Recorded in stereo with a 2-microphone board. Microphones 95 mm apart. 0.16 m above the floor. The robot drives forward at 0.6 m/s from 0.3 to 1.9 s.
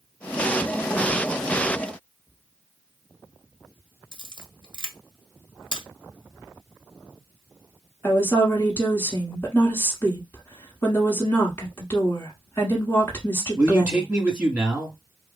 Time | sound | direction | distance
4.1 | a camera shutter | 55° left (ahead or behind) | 0.9 m
8.0 | a woman speaking | 25° left (ahead or behind) | 1.3 m
13.6 | a man speaking | 15° right (ahead or behind) | 1.8 m